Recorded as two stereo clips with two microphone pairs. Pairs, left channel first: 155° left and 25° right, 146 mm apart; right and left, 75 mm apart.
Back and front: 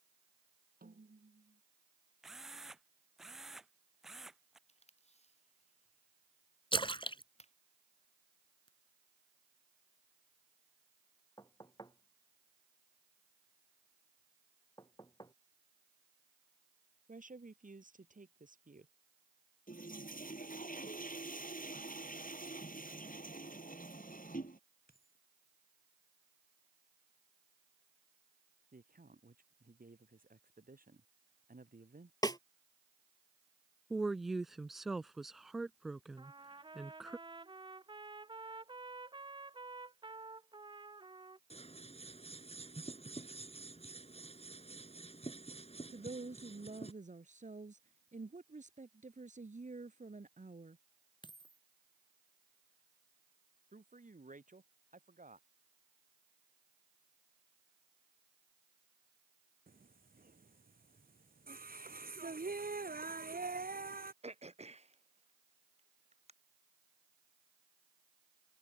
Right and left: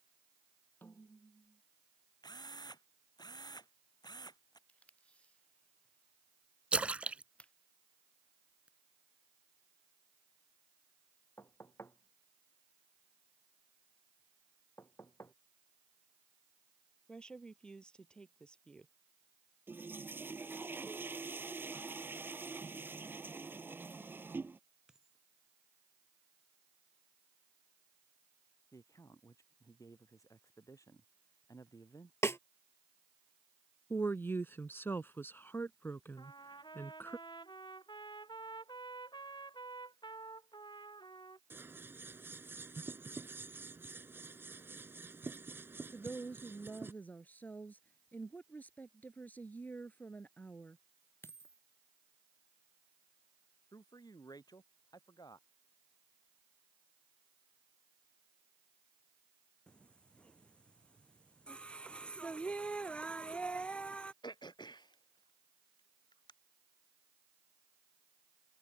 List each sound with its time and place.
0.8 s a snare drum: 25° right
2.2 s a drill: 115° right
4.7 s tape being pulled: 165° right
6.7 s a splash: 150° left
11.4 s knocking: 145° right
17.1 s a woman speaking: 10° right
19.7 s a toilet flushing: 150° left
24.9 s a dropped coin: 170° left
28.7 s a man speaking: 45° right
32.2 s a snare drum: 145° right
33.9 s a woman speaking: 115° right
36.2 s a trumpet: 85° right
41.5 s scissors: 135° left
45.9 s a woman speaking: 25° right
51.2 s a dropped coin: 150° right
53.7 s a man speaking: 55° right
59.7 s singing: 10° right
64.2 s throat clearing: 70° right